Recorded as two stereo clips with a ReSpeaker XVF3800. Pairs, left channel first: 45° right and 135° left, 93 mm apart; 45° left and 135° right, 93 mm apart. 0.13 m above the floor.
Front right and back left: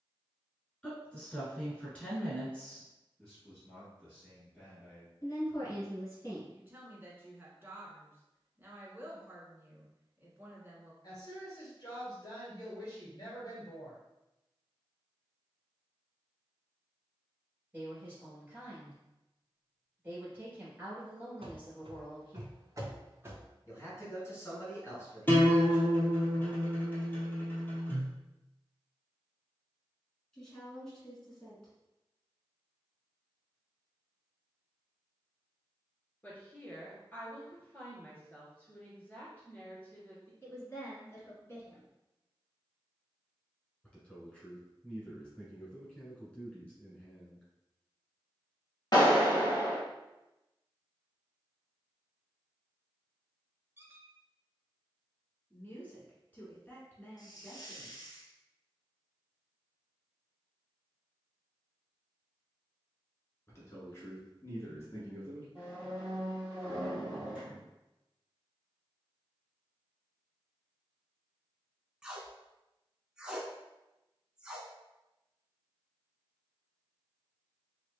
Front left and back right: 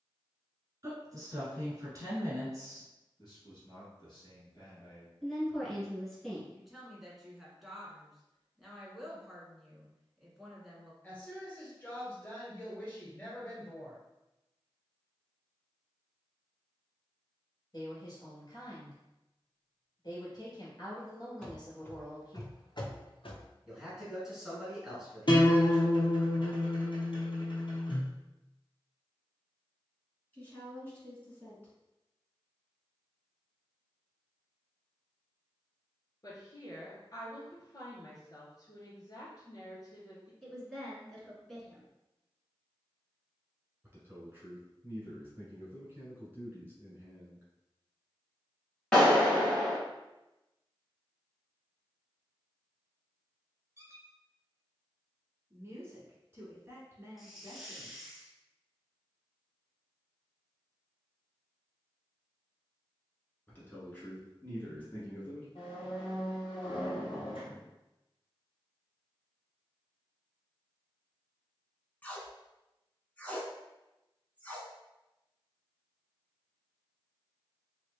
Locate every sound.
0.8 s a woman speaking: 115° right, 1.8 m
3.2 s a man speaking: 40° left, 1.9 m
5.2 s a woman speaking: 40° right, 1.8 m
6.5 s a woman speaking: 140° left, 1.1 m
11.0 s a woman speaking: 20° right, 2.0 m
17.7 s a woman speaking: 65° left, 1.9 m
21.4 s running footsteps: 130° left, 1.0 m; by 23.5 s 65° left, 1.5 m
23.7 s a man speaking: 55° right, 1.8 m
25.3 s a guitar: 25° left, 1.4 m
30.3 s a woman speaking: 25° left, 1.7 m
36.2 s a woman speaking: 15° left, 1.8 m
40.4 s a woman speaking: 40° right, 1.3 m
43.8 s a man speaking: 110° right, 1.7 m
48.9 s a clap: 30° right, 1.9 m
53.8 s a squeak: 175° right, 0.7 m
55.5 s a woman speaking: 100° right, 1.2 m
57.2 s a hiss: 50° right, 0.8 m
63.5 s a man speaking: 10° right, 1.7 m
65.5 s a squeak: 55° left, 1.7 m
72.0 s tape being pulled: 70° left, 0.7 m